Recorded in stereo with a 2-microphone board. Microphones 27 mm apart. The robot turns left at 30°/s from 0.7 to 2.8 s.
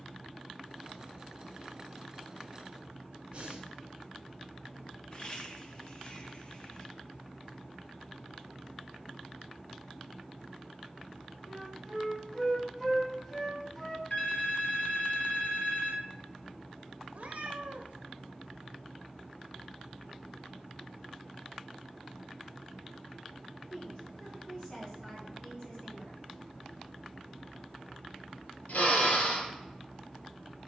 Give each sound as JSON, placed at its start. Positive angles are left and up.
{"t": 3.3, "sound": "breathing", "side_deg": -40, "distance_m": 1.6}
{"t": 5.1, "sound": "laughter", "side_deg": 30, "distance_m": 1.0}
{"t": 11.4, "sound": "a flute", "side_deg": 15, "distance_m": 1.0}
{"t": 14.1, "sound": "a phone ringing", "side_deg": 40, "distance_m": 1.1}
{"t": 17.1, "sound": "a cat meowing", "side_deg": -60, "distance_m": 0.9}
{"t": 23.7, "sound": "a woman speaking", "side_deg": 35, "distance_m": 3.0}
{"t": 28.7, "sound": "a drill", "side_deg": 80, "distance_m": 1.7}